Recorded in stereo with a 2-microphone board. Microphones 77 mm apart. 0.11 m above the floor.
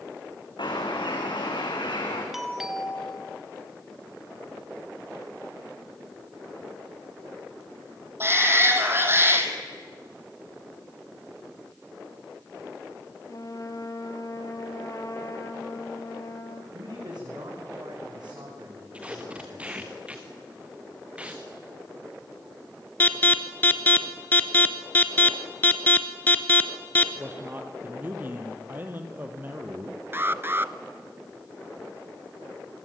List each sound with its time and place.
0.6 s a bird: 80° left, 6 m
2.3 s a doorbell: 5° right (ahead or behind), 1.7 m
8.2 s a shout: 30° right (ahead or behind), 4 m
13.3 s a trumpet: 50° left (ahead or behind), 2.5 m
16.7 s a man speaking: 65° right (ahead or behind), 9 m
18.9 s tape being pulled: 15° right (ahead or behind), 2.5 m
23.0 s an alarm: 25° left (ahead or behind), 1.2 m
27.2 s a man speaking: 25° right (ahead or behind), 4 m
30.1 s an alarm: 30° right (ahead or behind), 0.8 m